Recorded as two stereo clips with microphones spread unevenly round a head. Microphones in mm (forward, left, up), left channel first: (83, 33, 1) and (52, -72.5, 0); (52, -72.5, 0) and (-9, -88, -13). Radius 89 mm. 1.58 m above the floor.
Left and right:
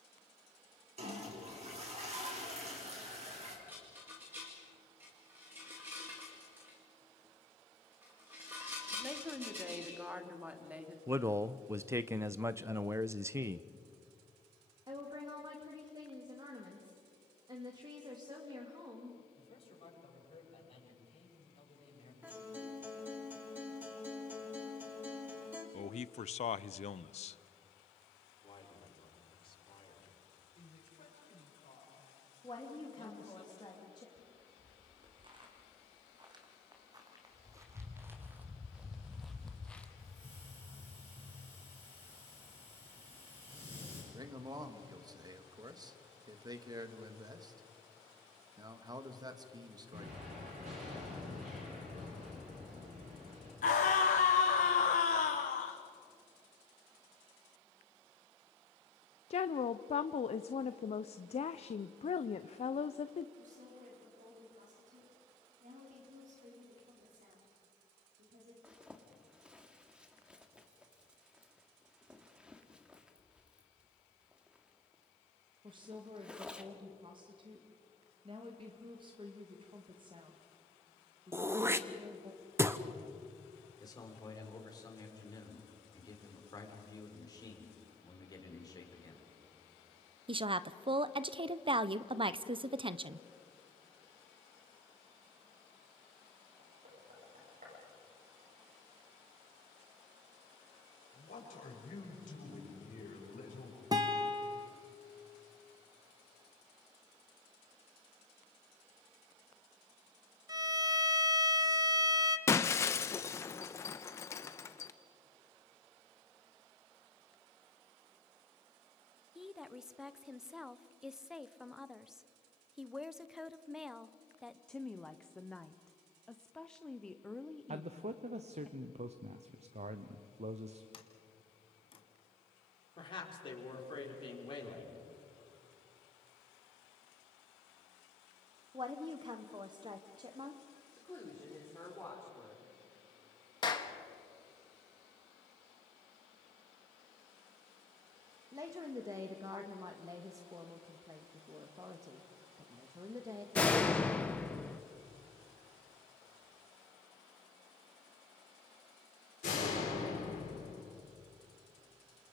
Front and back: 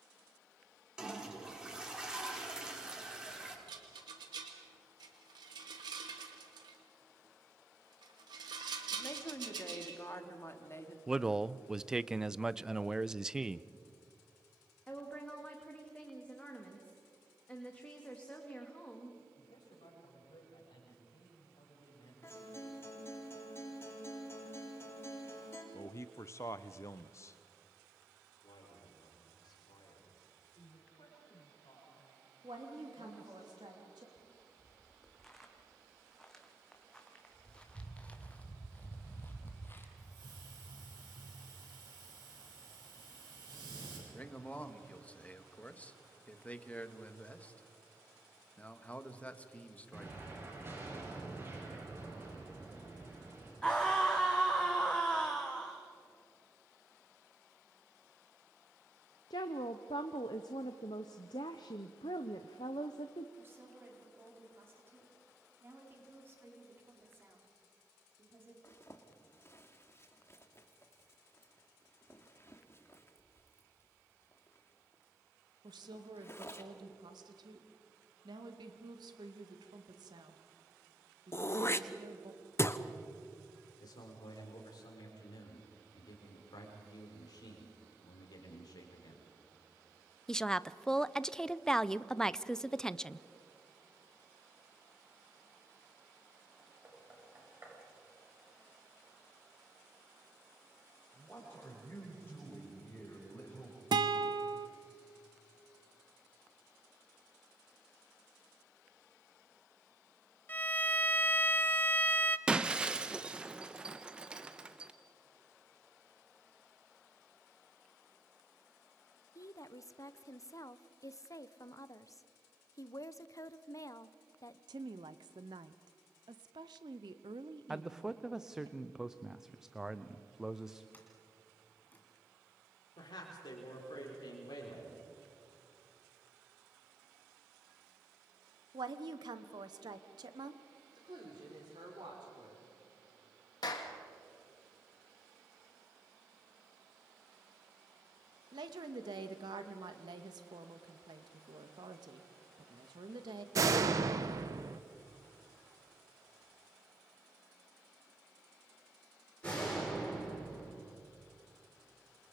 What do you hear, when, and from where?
1.0 s a toilet flushing: 85° right, 5 m
3.7 s a rattle: 175° left, 2.5 m
9.0 s a woman speaking: 30° right, 3 m
11.1 s a man speaking: 75° right, 0.5 m
14.9 s a woman speaking: 55° right, 2.5 m
19.4 s a man speaking: 45° left, 8 m
22.2 s a guitar: 35° right, 7 m
25.7 s a man speaking: 65° left, 0.5 m
28.4 s a man speaking: 35° left, 6.5 m
30.6 s a woman speaking: 60° left, 8 m
32.4 s a woman speaking: 145° left, 3 m
34.2 s footsteps: 70° right, 5 m; by 39.9 s straight ahead, 2 m
40.0 s a hiss: 175° right, 7 m
44.1 s a man speaking: 55° right, 1.9 m
49.9 s an explosion: 120° right, 10 m
53.6 s a scream: 100° left, 1.2 m
59.3 s a woman speaking: 45° left, 0.7 m
63.4 s a woman speaking: 115° right, 4.5 m
68.6 s a zipper: 25° right, 2 m
75.6 s a woman speaking: 170° right, 2.0 m
81.3 s throat clearing: 40° right, 1.2 m
83.8 s a man speaking: 20° left, 4.5 m
90.3 s a woman speaking: 65° right, 0.7 m
96.6 s knocking: 110° right, 8 m
101.1 s a man speaking: 90° left, 6.5 m
103.9 s a guitar: 175° right, 1.0 m
110.5 s a violin: 50° right, 1.1 m
112.5 s breaking glass: 110° left, 0.7 m
119.3 s a woman speaking: 20° right, 1.0 m
124.7 s a woman speaking: 160° left, 0.6 m
127.7 s a man speaking: 85° right, 0.8 m
130.9 s a sliding door: 65° left, 2 m
133.0 s a woman speaking: 35° left, 4 m
138.7 s a woman speaking: 175° right, 1.1 m
140.9 s a woman speaking: 150° left, 4 m
143.6 s a clap: 25° left, 1.9 m
148.5 s a woman speaking: straight behind, 1.4 m
153.6 s a door slam: 150° left, 0.6 m
159.4 s a door slam: 95° left, 4.5 m